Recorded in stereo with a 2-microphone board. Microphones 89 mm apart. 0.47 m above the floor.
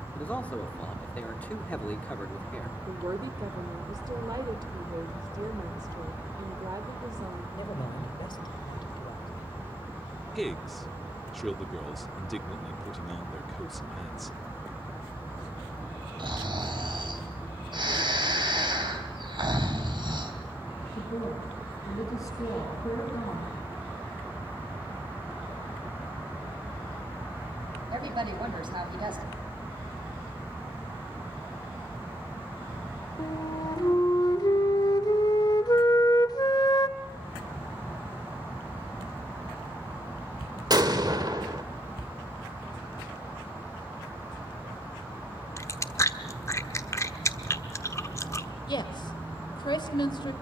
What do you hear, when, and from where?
0.1 s a man speaking: 15° left (ahead or behind), 1.3 m
2.9 s a woman speaking: 50° right (ahead or behind), 1.1 m
7.5 s a man speaking: 55° left (ahead or behind), 2 m
10.3 s a man speaking: centre (ahead or behind), 0.8 m
16.2 s snoring: 60° right (ahead or behind), 3.5 m
20.9 s a woman speaking: 35° left (ahead or behind), 6.5 m
27.9 s a woman speaking: 60° right (ahead or behind), 3.5 m
33.2 s a flute: 50° left (ahead or behind), 1.1 m
40.7 s an explosion: 50° right (ahead or behind), 1.3 m
45.6 s chewing: 35° left (ahead or behind), 1.1 m
48.7 s a woman speaking: 55° left (ahead or behind), 1.7 m